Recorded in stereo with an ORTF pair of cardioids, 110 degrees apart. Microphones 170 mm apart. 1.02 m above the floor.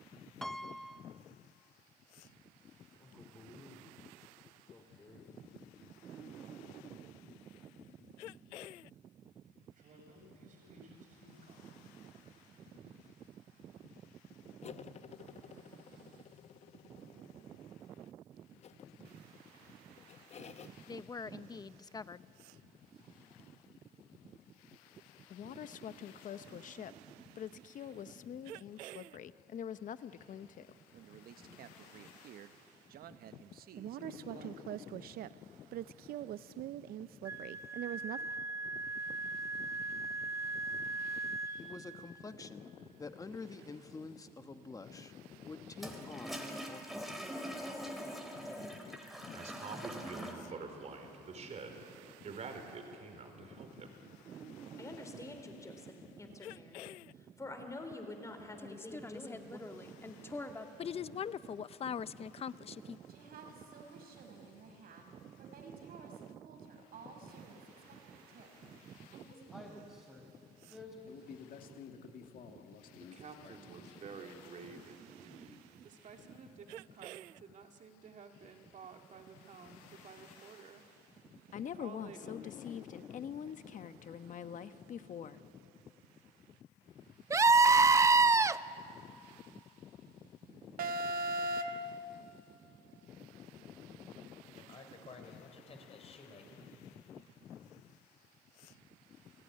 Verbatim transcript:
They were indeed discovered. The water swept him close to a ship, but its keel was smooth and slippery, and there was nothing to cling to. When the released captive reappeared, John had him seized. The water swept him close to a ship, but its keel was smooth and slippery, and there was nothing. It was a complexion that, under the influence of a blush, would take on Tom was dealing with Butterfly into the shed. Eradicate came out to help him. I understand you, Joseph, answered Mary. For I know you would not have me. He stood on his head literally and tore about. But it is wonderful what flowers can accomplish if you. To have a silver shilling in her hand, for many towers have fooled her, all servants except her tip. Eyelids, sir. Theirs would be the best thing that could befall a lusty. The captain was very brave indeed. The spices of different kinds did not seem to have been bought by the pound, but by the quarter. I never was so deceived in anyone's character in my life before. Art requiring as much attention as shoemaking.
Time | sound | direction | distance
0.4 | a piano | straight ahead | 0.6 m
3.0 | a man speaking | 25° left | 3.5 m
9.7 | a man speaking | 55° right | 6.5 m
14.6 | cutlery clinking | 40° left | 0.8 m
20.9 | a woman speaking | 25° left | 0.6 m
25.3 | a woman speaking | 50° left | 0.9 m
30.9 | a man speaking | 65° right | 1.1 m
33.8 | a woman speaking | 65° right | 0.5 m
37.2 | a flute | 15° right | 3 m
41.6 | a man speaking | 20° left | 1.2 m
45.8 | a toilet flushing | straight ahead | 3.5 m
49.3 | a man speaking | 40° right | 4.5 m
54.8 | a woman speaking | 20° left | 4 m
58.6 | a woman speaking | 15° left | 2 m
60.8 | a woman speaking | 40° left | 0.6 m
63.1 | a woman speaking | 60° right | 5.5 m
69.5 | a woman speaking | 5° left | 5 m
71.1 | a man speaking | 55° left | 2.5 m
73.0 | a man speaking | 45° right | 3.5 m
75.8 | a woman speaking | 45° right | 2.5 m
81.5 | a woman speaking | 50° left | 1.1 m
87.3 | a scream | 20° right | 0.7 m
90.8 | an alarm | 60° right | 1.5 m
94.5 | a man speaking | 40° left | 4 m